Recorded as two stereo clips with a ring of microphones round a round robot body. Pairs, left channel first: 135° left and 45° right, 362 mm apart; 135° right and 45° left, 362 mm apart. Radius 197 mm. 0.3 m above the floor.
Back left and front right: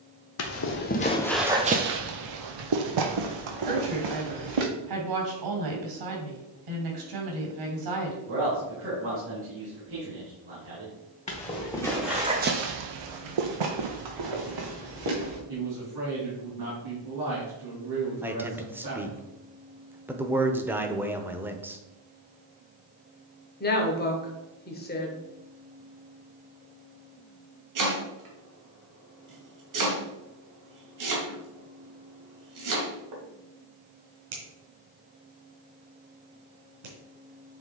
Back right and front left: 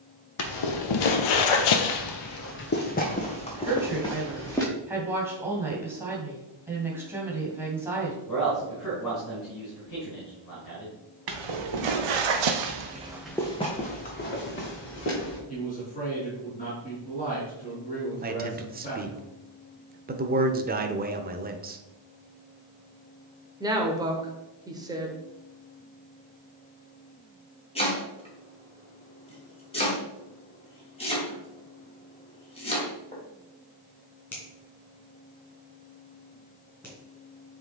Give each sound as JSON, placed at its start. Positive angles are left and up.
{"t": 0.4, "sound": "footsteps", "azimuth_deg": -175, "distance_m": 1.0}
{"t": 3.6, "sound": "a woman speaking", "azimuth_deg": -40, "distance_m": 2.5}
{"t": 8.3, "sound": "a man speaking", "azimuth_deg": -100, "distance_m": 4.0}
{"t": 11.3, "sound": "footsteps", "azimuth_deg": 65, "distance_m": 2.0}
{"t": 15.5, "sound": "a man speaking", "azimuth_deg": -65, "distance_m": 3.5}
{"t": 18.2, "sound": "a man speaking", "azimuth_deg": 30, "distance_m": 0.9}
{"t": 23.6, "sound": "a woman speaking", "azimuth_deg": 115, "distance_m": 1.5}
{"t": 27.8, "sound": "chopping", "azimuth_deg": -65, "distance_m": 2.5}
{"t": 34.3, "sound": "a finger snap", "azimuth_deg": -50, "distance_m": 4.0}